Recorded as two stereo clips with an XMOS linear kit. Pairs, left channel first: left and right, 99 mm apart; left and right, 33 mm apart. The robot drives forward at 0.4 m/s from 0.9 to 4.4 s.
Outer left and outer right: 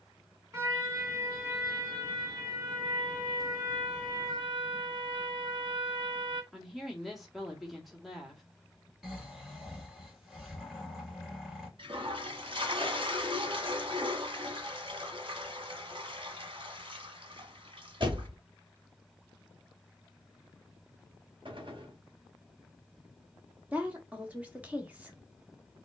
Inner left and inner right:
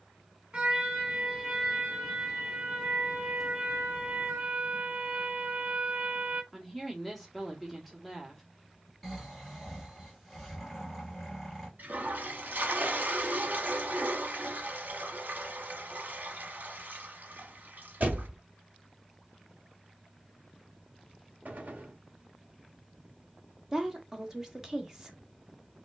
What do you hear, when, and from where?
0.5 s a trumpet: 30° right (ahead or behind), 2.5 m; by 6.4 s 60° right (ahead or behind), 1.5 m
6.5 s a woman speaking: centre (ahead or behind), 1.4 m
9.0 s snoring: 5° right (ahead or behind), 2.5 m
11.8 s a toilet flushing: 70° right (ahead or behind), 1.1 m
18.0 s a door slam: 60° right (ahead or behind), 1.2 m
21.4 s a gunshot: 70° right (ahead or behind), 1.3 m
23.7 s a woman speaking: 15° right (ahead or behind), 1.4 m